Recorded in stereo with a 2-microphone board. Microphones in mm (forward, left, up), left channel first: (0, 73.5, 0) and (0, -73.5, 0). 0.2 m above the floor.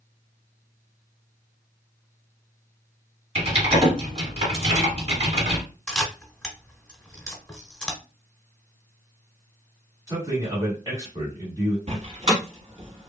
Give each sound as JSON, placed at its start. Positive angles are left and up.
{"t": 3.4, "sound": "typing on a keyboard", "side_deg": -45, "distance_m": 1.5}
{"t": 5.9, "sound": "a camera shutter", "side_deg": 5, "distance_m": 0.9}
{"t": 10.1, "sound": "a man speaking", "side_deg": -20, "distance_m": 1.4}
{"t": 11.9, "sound": "a door slam", "side_deg": -45, "distance_m": 1.0}